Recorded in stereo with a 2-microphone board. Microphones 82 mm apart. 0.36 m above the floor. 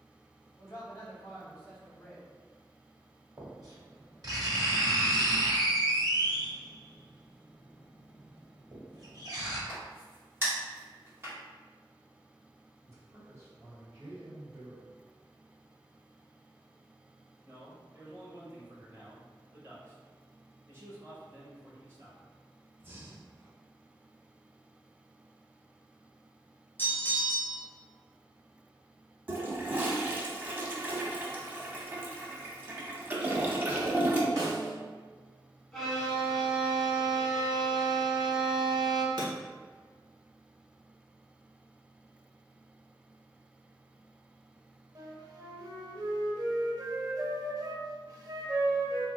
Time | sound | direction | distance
0.6 | a man speaking | 30° left (ahead or behind) | 1.4 m
3.4 | writing | 45° right (ahead or behind) | 1.2 m
9.7 | a crack | 30° right (ahead or behind) | 1.5 m
12.8 | a man speaking | 30° right (ahead or behind) | 1.8 m
17.4 | a man speaking | 35° right (ahead or behind) | 1.1 m
22.8 | breathing | 25° right (ahead or behind) | 0.6 m
26.8 | a bell | 25° left (ahead or behind) | 0.6 m
29.3 | a toilet flushing | 25° right (ahead or behind) | 0.6 m
34.4 | a snare drum | 45° right (ahead or behind) | 1.1 m
35.7 | a violin | 5° left (ahead or behind) | 0.9 m
39.2 | breaking glass | 65° right (ahead or behind) | 1.2 m
45.0 | a flute | 45° right (ahead or behind) | 0.6 m